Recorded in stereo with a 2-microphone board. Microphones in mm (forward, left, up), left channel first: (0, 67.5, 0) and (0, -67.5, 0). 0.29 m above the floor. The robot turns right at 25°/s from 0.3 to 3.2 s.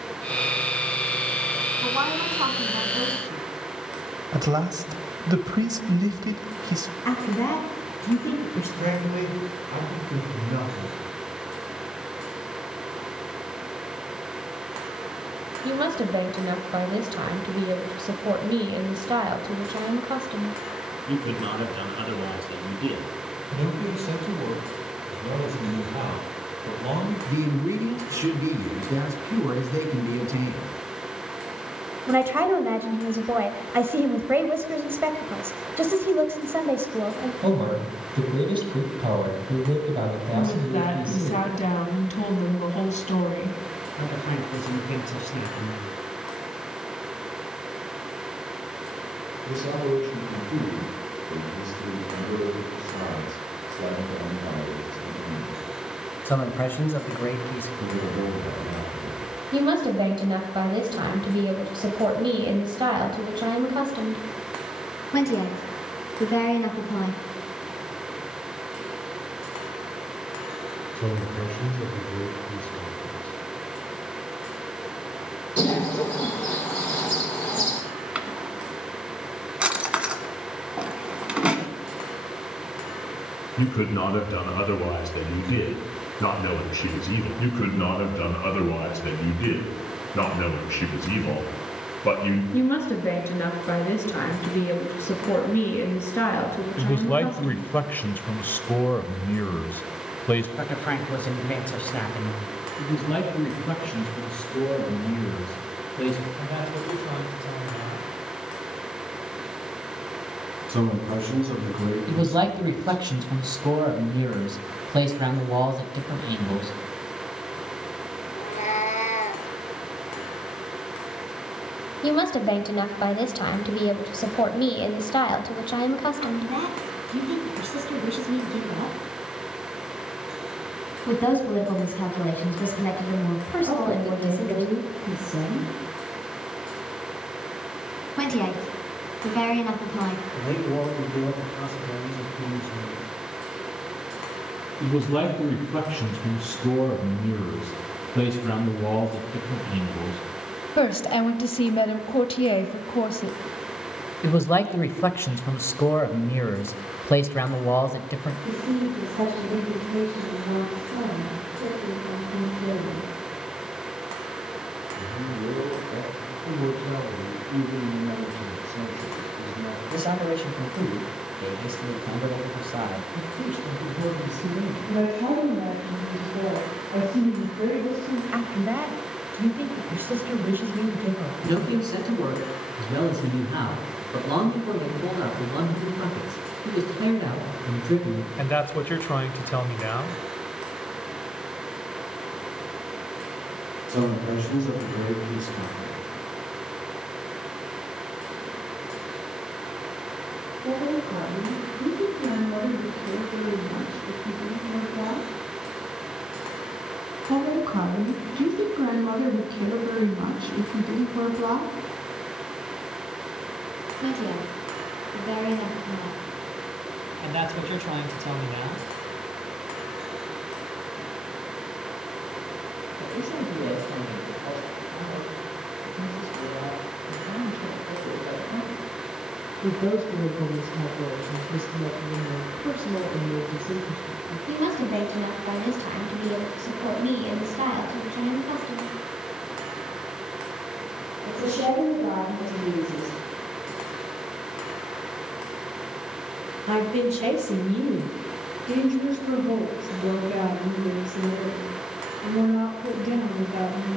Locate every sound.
1.8 s a woman speaking: 155° right, 2.5 m; by 3.4 s 120° right, 2.5 m
4.3 s a man speaking: 30° right (ahead or behind), 1.1 m
7.0 s a woman speaking: 20° left (ahead or behind), 3 m
8.8 s a man speaking: 75° right (ahead or behind), 6 m
15.6 s a woman speaking: 35° right (ahead or behind), 1.1 m
21.1 s a man speaking: 45° right (ahead or behind), 3 m
23.5 s a man speaking: 50° right (ahead or behind), 7 m
27.2 s a man speaking: 20° right (ahead or behind), 2.5 m
32.1 s a woman speaking: 15° right (ahead or behind), 1.1 m
37.4 s a man speaking: 40° right (ahead or behind), 7 m
40.3 s a woman speaking: 60° left (ahead or behind), 2.5 m
44.0 s a man speaking: 65° left (ahead or behind), 3 m
49.5 s a man speaking: 65° right (ahead or behind), 7.5 m
56.2 s a man speaking: 15° left (ahead or behind), 1.5 m
57.8 s a man speaking: 65° right (ahead or behind), 5 m
59.5 s a woman speaking: 35° right (ahead or behind), 1.8 m
65.1 s a woman speaking: 20° left (ahead or behind), 3.5 m
71.0 s a man speaking: 10° left (ahead or behind), 4.5 m
75.6 s a bird: 10° left (ahead or behind), 5.5 m
78.2 s a drawer: 10° right (ahead or behind), 1.4 m
83.6 s a man speaking: 30° left (ahead or behind), 3.5 m
87.4 s a man speaking: 20° left (ahead or behind), 4 m
92.5 s a woman speaking: 20° left (ahead or behind), 4 m
96.8 s a man speaking: 15° left (ahead or behind), 0.9 m
100.6 s a man speaking: 10° left (ahead or behind), 1.9 m
102.8 s a man speaking: 5° left (ahead or behind), 4 m
106.4 s a man speaking: 45° right (ahead or behind), 7.5 m
110.7 s a man speaking: 45° right (ahead or behind), 3 m
112.1 s a man speaking: 35° right (ahead or behind), 1.7 m
118.3 s a cat meowing: 70° left (ahead or behind), 0.8 m
122.0 s a woman speaking: 35° left (ahead or behind), 1.4 m
126.2 s a woman speaking: 50° right (ahead or behind), 2.5 m
131.1 s a woman speaking: 15° left (ahead or behind), 3 m
133.7 s a woman speaking: 35° right (ahead or behind), 3 m
138.2 s a woman speaking: 5° left (ahead or behind), 2.5 m
140.3 s a man speaking: 15° left (ahead or behind), 5.5 m
144.8 s a man speaking: centre (ahead or behind), 3 m
150.8 s a woman speaking: 40° left (ahead or behind), 1.1 m
154.2 s a man speaking: 20° left (ahead or behind), 1.0 m
158.4 s a woman speaking: 70° right (ahead or behind), 8.5 m
164.9 s a man speaking: 65° right (ahead or behind), 4 m
166.4 s a man speaking: 60° right (ahead or behind), 2.5 m
169.9 s a man speaking: 40° right (ahead or behind), 1.7 m
173.1 s a man speaking: 65° right (ahead or behind), 8 m
174.9 s a woman speaking: 70° right (ahead or behind), 8 m
178.3 s a woman speaking: 15° right (ahead or behind), 1.6 m
181.4 s a man speaking: 30° right (ahead or behind), 4.5 m
188.4 s a man speaking: 15° left (ahead or behind), 0.9 m
193.9 s a man speaking: 80° right, 9 m
200.6 s a woman speaking: 40° right (ahead or behind), 5.5 m
207.3 s a woman speaking: 35° right (ahead or behind), 3 m
214.0 s a woman speaking: 50° right (ahead or behind), 3 m
217.2 s a man speaking: 55° right (ahead or behind), 1.7 m
223.0 s a man speaking: 80° right, 9 m
229.6 s a woman speaking: 15° right (ahead or behind), 3.5 m
234.5 s a woman speaking: 60° right (ahead or behind), 3 m
241.2 s a woman speaking: 80° right, 10 m
246.7 s a woman speaking: 60° right (ahead or behind), 5.5 m
248.7 s a woman speaking: 70° right (ahead or behind), 5.5 m